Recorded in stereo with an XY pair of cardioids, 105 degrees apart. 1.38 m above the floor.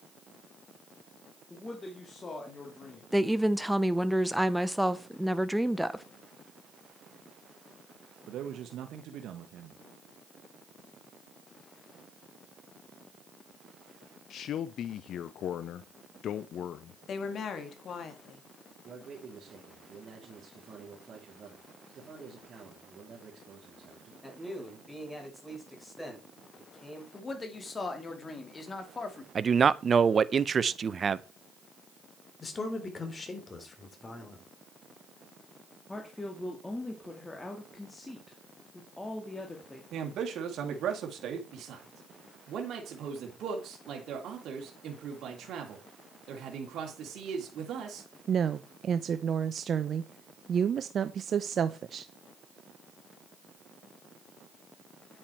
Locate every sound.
1.5 s a man speaking: 20° left, 2.5 m; by 3.0 s 45° left, 3.5 m
3.1 s a woman speaking: straight ahead, 1.1 m
8.3 s a man speaking: 70° right, 1.1 m
14.3 s a man speaking: 65° left, 0.6 m
17.1 s a woman speaking: 55° left, 2.5 m
18.9 s a man speaking: 40° right, 3.5 m
24.2 s a man speaking: 10° left, 6 m
27.1 s a man speaking: 35° left, 3 m
29.4 s a man speaking: 35° right, 0.8 m
32.4 s a man speaking: 35° left, 3.5 m
35.9 s a woman speaking: 20° left, 2 m
39.9 s a man speaking: 60° right, 3 m
41.5 s a man speaking: 60° right, 3 m
48.3 s a woman speaking: 45° right, 0.7 m